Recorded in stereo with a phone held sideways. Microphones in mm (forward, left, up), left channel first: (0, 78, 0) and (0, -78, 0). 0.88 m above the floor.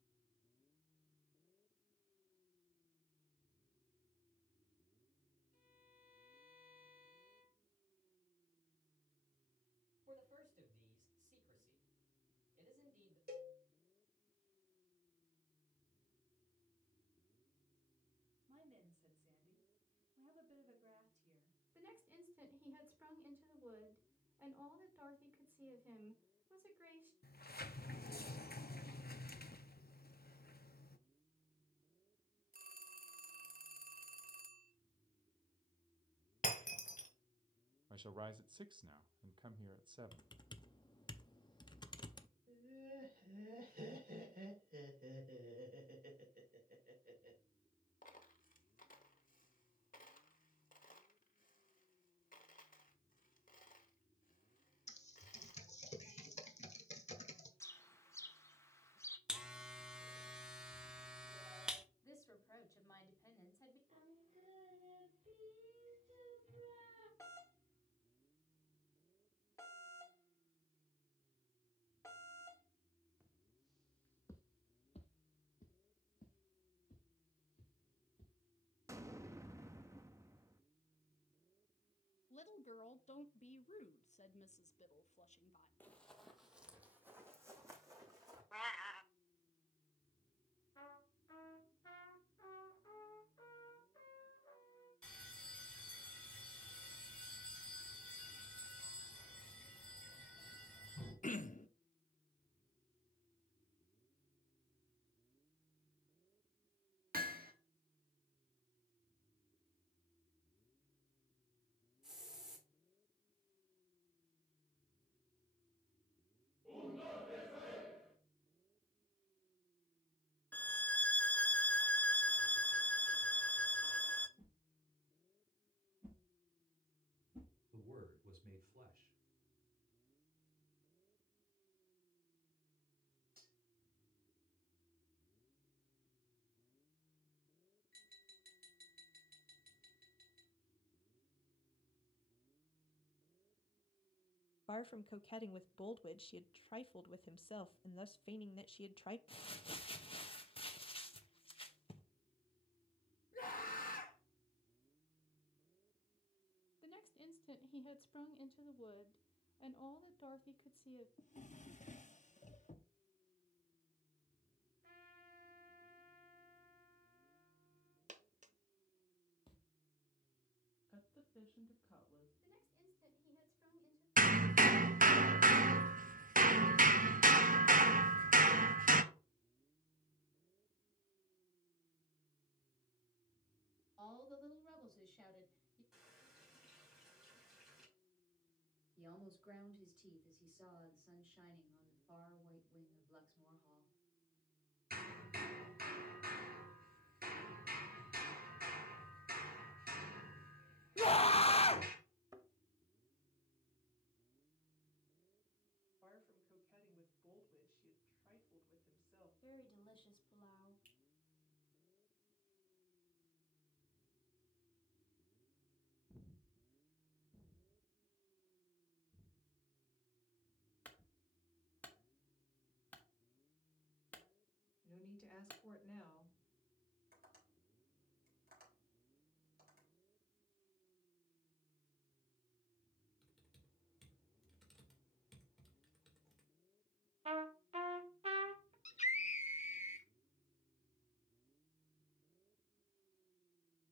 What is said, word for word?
For the first of these, secrecy, it is indeed the Mind in, said Sandy. We have a bit of a graft here. The next instant he had sprung into the wood, and all that Dorothy could see of him was a gray sh- I shall rise at six now, and come here at seven. This reproach of my dependence had become Little girl, don't be rude, said Missus Biddle, flushing violently. The Word was made flesh. Far from coquetting with Boldwood, she had trifled with himself, and thus feigning that she had trifled. The next instant he had sprung into the wood, and all that Dorothy could see of cut the fish into cutlets. The next instant he had sprung into the All the little Ruggleses shouted. He almost ground his teeth as he saw the sun shining on the far white wing of Luxmore Hall. Far from coquetting with Boldwood, she had trifled with himself. Very delicious pulao. No need to ask for it now.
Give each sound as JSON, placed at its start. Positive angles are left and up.
{"t": 5.5, "sound": "a violin", "side_deg": 65, "distance_m": 2.0}
{"t": 10.1, "sound": "a man speaking", "side_deg": -55, "distance_m": 4.0}
{"t": 13.3, "sound": "a cowbell", "side_deg": -80, "distance_m": 2.5}
{"t": 18.5, "sound": "a woman speaking", "side_deg": -50, "distance_m": 2.5}
{"t": 21.8, "sound": "a woman speaking", "side_deg": -15, "distance_m": 3.0}
{"t": 27.2, "sound": "a sliding door", "side_deg": 85, "distance_m": 0.6}
{"t": 32.5, "sound": "a phone ringing", "side_deg": -70, "distance_m": 0.7}
{"t": 36.4, "sound": "breaking glass", "side_deg": 55, "distance_m": 1.5}
{"t": 37.9, "sound": "a man speaking", "side_deg": -30, "distance_m": 0.6}
{"t": 40.1, "sound": "typing on a keyboard", "side_deg": 30, "distance_m": 0.6}
{"t": 42.5, "sound": "laughter", "side_deg": -70, "distance_m": 3.0}
{"t": 48.0, "sound": "a dropped coin", "side_deg": 60, "distance_m": 1.1}
{"t": 54.9, "sound": "typing on a keyboard", "side_deg": 45, "distance_m": 1.2}
{"t": 57.6, "sound": "a bird", "side_deg": 20, "distance_m": 0.7}
{"t": 59.3, "sound": "a buzzer", "side_deg": -5, "distance_m": 0.9}
{"t": 62.0, "sound": "a woman speaking", "side_deg": 20, "distance_m": 1.8}
{"t": 63.9, "sound": "singing", "side_deg": -50, "distance_m": 2.5}
{"t": 67.2, "sound": "a doorbell", "side_deg": 20, "distance_m": 1.2}
{"t": 73.2, "sound": "footsteps", "side_deg": -10, "distance_m": 2.0}
{"t": 78.9, "sound": "an explosion", "side_deg": -20, "distance_m": 0.7}
{"t": 82.3, "sound": "a woman speaking", "side_deg": 50, "distance_m": 0.6}
{"t": 85.8, "sound": "running footsteps", "side_deg": 10, "distance_m": 1.2}
{"t": 88.5, "sound": "a cat meowing", "side_deg": 5, "distance_m": 0.6}
{"t": 90.8, "sound": "a trumpet", "side_deg": 25, "distance_m": 2.5}
{"t": 95.0, "sound": "a bell", "side_deg": 5, "distance_m": 5.5}
{"t": 101.2, "sound": "throat clearing", "side_deg": 55, "distance_m": 0.6}
{"t": 107.1, "sound": "hammering", "side_deg": -70, "distance_m": 1.5}
{"t": 112.0, "sound": "a hiss", "side_deg": -5, "distance_m": 3.5}
{"t": 116.7, "sound": "a shout", "side_deg": 0, "distance_m": 1.4}
{"t": 120.5, "sound": "a violin", "side_deg": 10, "distance_m": 0.6}
{"t": 124.4, "sound": "a whoosh", "side_deg": -10, "distance_m": 4.5}
{"t": 127.7, "sound": "a man speaking", "side_deg": -75, "distance_m": 3.5}
{"t": 133.4, "sound": "cutlery clinking", "side_deg": -85, "distance_m": 3.0}
{"t": 137.9, "sound": "tapping", "side_deg": -85, "distance_m": 4.5}
{"t": 144.7, "sound": "a woman speaking", "side_deg": 35, "distance_m": 0.5}
{"t": 149.3, "sound": "crumpling", "side_deg": 35, "distance_m": 0.8}
{"t": 153.3, "sound": "a scream", "side_deg": 65, "distance_m": 1.5}
{"t": 156.8, "sound": "a woman speaking", "side_deg": 35, "distance_m": 0.8}
{"t": 161.2, "sound": "a drawer", "side_deg": 50, "distance_m": 0.5}
{"t": 164.8, "sound": "a trumpet", "side_deg": -85, "distance_m": 2.0}
{"t": 168.1, "sound": "a dropped coin", "side_deg": -50, "distance_m": 0.8}
{"t": 169.5, "sound": "footsteps", "side_deg": 30, "distance_m": 1.4}
{"t": 170.9, "sound": "a woman speaking", "side_deg": 10, "distance_m": 1.8}
{"t": 172.4, "sound": "a woman speaking", "side_deg": -20, "distance_m": 4.5}
{"t": 174.2, "sound": "hammering", "side_deg": -60, "distance_m": 0.6}
{"t": 184.0, "sound": "a woman speaking", "side_deg": 5, "distance_m": 4.0}
{"t": 185.9, "sound": "a running tap", "side_deg": -5, "distance_m": 4.5}
{"t": 189.0, "sound": "a woman speaking", "side_deg": -5, "distance_m": 5.0}
{"t": 194.9, "sound": "hammering", "side_deg": -80, "distance_m": 3.5}
{"t": 201.0, "sound": "a scream", "side_deg": 40, "distance_m": 0.5}
{"t": 202.3, "sound": "a thud", "side_deg": -20, "distance_m": 0.9}
{"t": 206.0, "sound": "a woman speaking", "side_deg": -5, "distance_m": 4.5}
{"t": 209.4, "sound": "a woman speaking", "side_deg": 30, "distance_m": 1.6}
{"t": 210.8, "sound": "a finger snap", "side_deg": -60, "distance_m": 4.0}
{"t": 216.1, "sound": "breathing", "side_deg": 5, "distance_m": 1.0}
{"t": 220.8, "sound": "a clunk", "side_deg": 10, "distance_m": 1.2}
{"t": 224.8, "sound": "a woman speaking", "side_deg": 5, "distance_m": 3.0}
{"t": 227.1, "sound": "tapping", "side_deg": -75, "distance_m": 4.0}
{"t": 233.2, "sound": "typing on a keyboard", "side_deg": 0, "distance_m": 2.5}
{"t": 237.2, "sound": "a trumpet", "side_deg": -40, "distance_m": 1.2}
{"t": 238.8, "sound": "a scream", "side_deg": 50, "distance_m": 0.6}